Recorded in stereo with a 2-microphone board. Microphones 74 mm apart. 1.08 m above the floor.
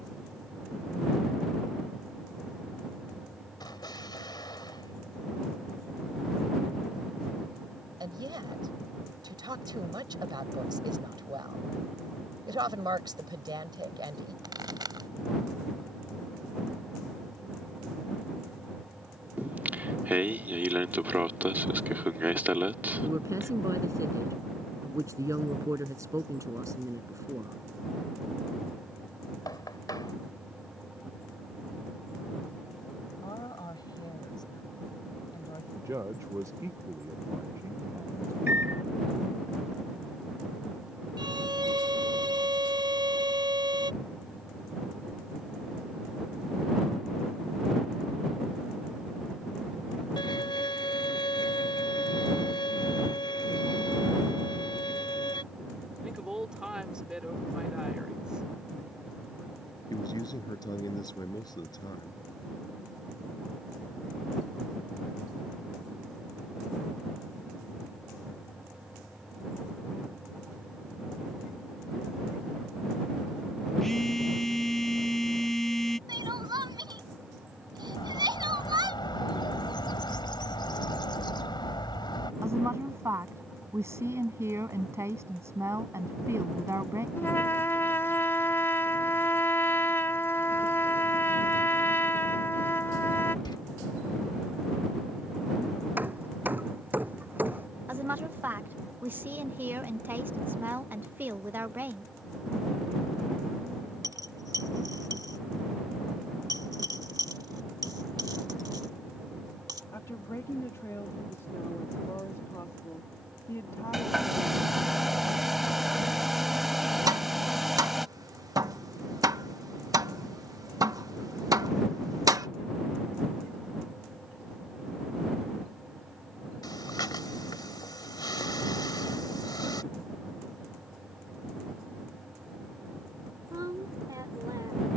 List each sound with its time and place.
3.6 s an explosion: 65° left (ahead or behind)
8.0 s a woman speaking: 75° right (ahead or behind)
14.4 s a pop: 70° right (ahead or behind)
19.4 s singing: 25° right (ahead or behind)
23.0 s a woman speaking: 45° right (ahead or behind)
29.5 s knocking: 60° left (ahead or behind)
33.2 s a woman speaking: 65° left (ahead or behind)
35.8 s a man speaking: 40° right (ahead or behind)
38.5 s a microwave: 30° right (ahead or behind)
41.2 s a violin: 75° right (ahead or behind)
50.2 s a violin: 85° left
56.0 s a woman speaking: 10° right (ahead or behind)
59.9 s a man speaking: 65° left (ahead or behind)
73.8 s a phone buzzing: 5° left (ahead or behind)
76.1 s crying: 75° right (ahead or behind)
78.0 s a bird: 85° left
82.4 s a woman speaking: 40° right (ahead or behind)
87.2 s a trumpet: 30° left (ahead or behind)
93.5 s a door slam: 80° left
96.0 s hammering: 25° right (ahead or behind)
97.9 s a woman speaking: 25° right (ahead or behind)
104.0 s a dropped coin: 60° right (ahead or behind)
109.9 s a woman speaking: 40° left (ahead or behind)
113.9 s a hair dryer: 5° right (ahead or behind)
117.1 s tapping: 55° right (ahead or behind)
126.6 s breathing: 65° left (ahead or behind)
133.5 s a woman speaking: 55° right (ahead or behind)